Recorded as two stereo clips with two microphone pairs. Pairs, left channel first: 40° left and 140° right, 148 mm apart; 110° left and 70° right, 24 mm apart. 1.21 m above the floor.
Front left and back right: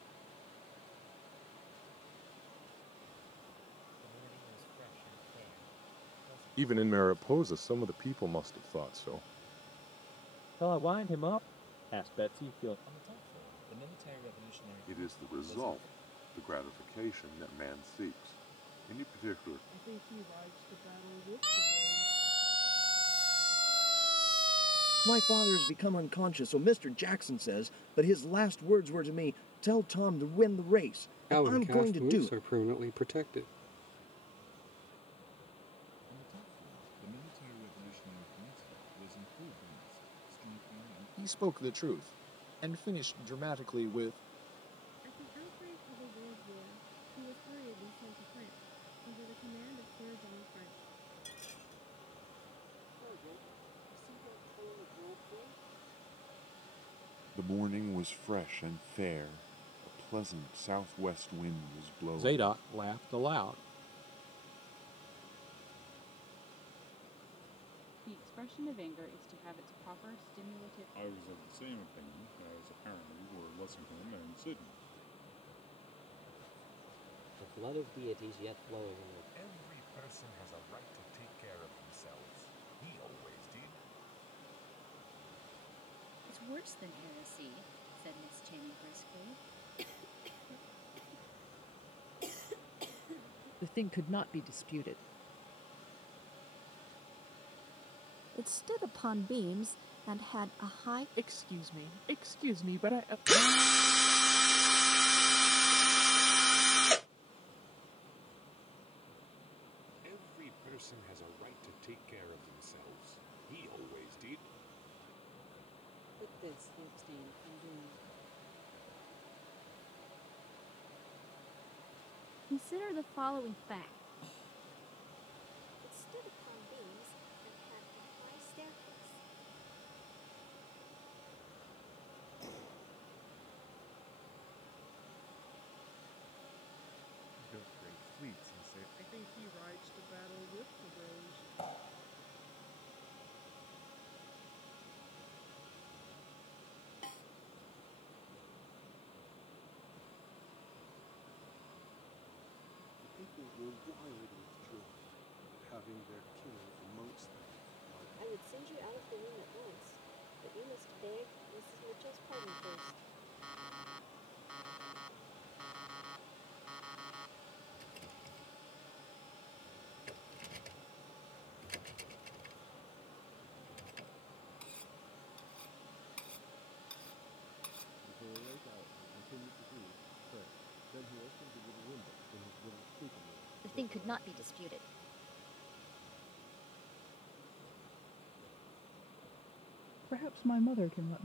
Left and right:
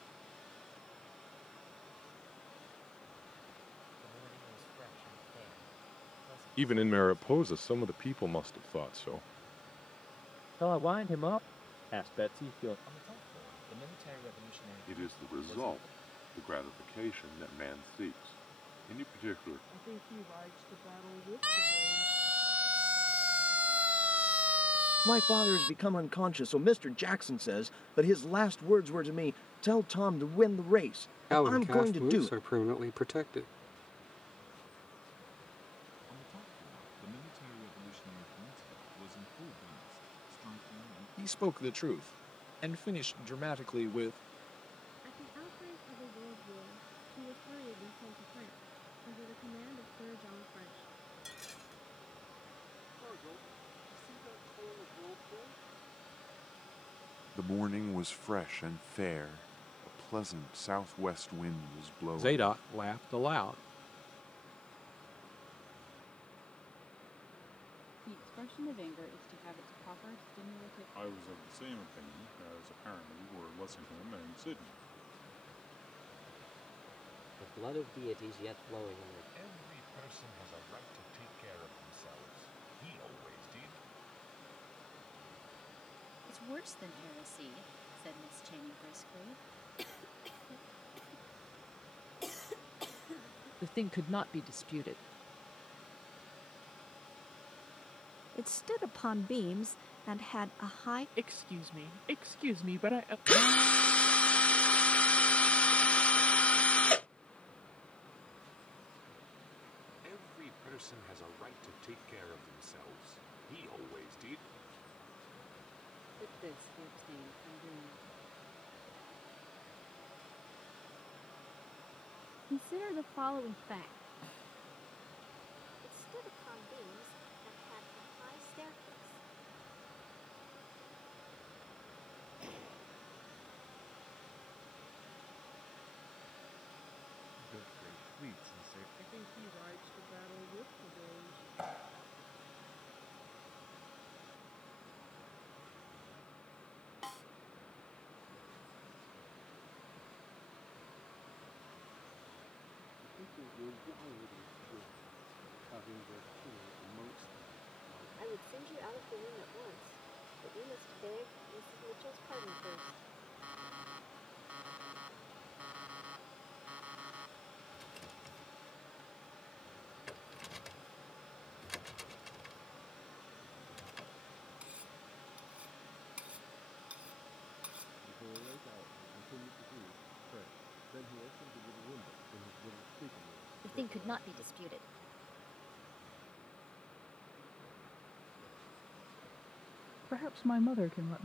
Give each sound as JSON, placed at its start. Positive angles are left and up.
{"t": 4.0, "sound": "a man speaking", "azimuth_deg": -140}
{"t": 6.6, "sound": "a man speaking", "azimuth_deg": 155}
{"t": 10.6, "sound": "a man speaking", "azimuth_deg": 90}
{"t": 12.9, "sound": "a man speaking", "azimuth_deg": -105}
{"t": 14.9, "sound": "a man speaking", "azimuth_deg": 105}
{"t": 19.7, "sound": "a woman speaking", "azimuth_deg": -125}
{"t": 21.4, "sound": "a siren", "azimuth_deg": -85}
{"t": 25.1, "sound": "a man speaking", "azimuth_deg": 60}
{"t": 31.3, "sound": "a man speaking", "azimuth_deg": -150}
{"t": 36.1, "sound": "a man speaking", "azimuth_deg": -140}
{"t": 41.2, "sound": "a man speaking", "azimuth_deg": 165}
{"t": 45.0, "sound": "a woman speaking", "azimuth_deg": -120}
{"t": 51.2, "sound": "dishes clattering", "azimuth_deg": 10}
{"t": 53.0, "sound": "a man speaking", "azimuth_deg": -130}
{"t": 57.4, "sound": "a man speaking", "azimuth_deg": -155}
{"t": 62.2, "sound": "a man speaking", "azimuth_deg": 170}
{"t": 68.1, "sound": "a woman speaking", "azimuth_deg": 135}
{"t": 71.0, "sound": "a man speaking", "azimuth_deg": 30}
{"t": 77.4, "sound": "a man speaking", "azimuth_deg": -175}
{"t": 79.3, "sound": "a man speaking", "azimuth_deg": -30}
{"t": 86.2, "sound": "a woman speaking", "azimuth_deg": -150}
{"t": 89.8, "sound": "a cough", "azimuth_deg": -160}
{"t": 93.6, "sound": "a woman speaking", "azimuth_deg": 50}
{"t": 98.3, "sound": "a woman speaking", "azimuth_deg": 160}
{"t": 101.2, "sound": "a woman speaking", "azimuth_deg": -75}
{"t": 103.3, "sound": "a drill", "azimuth_deg": 135}
{"t": 110.0, "sound": "a man speaking", "azimuth_deg": -125}
{"t": 116.2, "sound": "a woman speaking", "azimuth_deg": -95}
{"t": 122.5, "sound": "a woman speaking", "azimuth_deg": -50}
{"t": 124.2, "sound": "a snare drum", "azimuth_deg": 90}
{"t": 125.8, "sound": "a woman speaking", "azimuth_deg": -115}
{"t": 132.4, "sound": "a gunshot", "azimuth_deg": -25}
{"t": 137.4, "sound": "a man speaking", "azimuth_deg": -35}
{"t": 139.0, "sound": "a woman speaking", "azimuth_deg": -50}
{"t": 141.6, "sound": "a clap", "azimuth_deg": -5}
{"t": 147.0, "sound": "a snare drum", "azimuth_deg": 20}
{"t": 153.0, "sound": "a man speaking", "azimuth_deg": -50}
{"t": 158.2, "sound": "a woman speaking", "azimuth_deg": -100}
{"t": 162.3, "sound": "an alarm clock", "azimuth_deg": -55}
{"t": 167.7, "sound": "a rattle", "azimuth_deg": -150}
{"t": 174.6, "sound": "cutlery clinking", "azimuth_deg": -40}
{"t": 178.0, "sound": "a man speaking", "azimuth_deg": -85}
{"t": 183.6, "sound": "a woman speaking", "azimuth_deg": -55}
{"t": 190.1, "sound": "a woman speaking", "azimuth_deg": 15}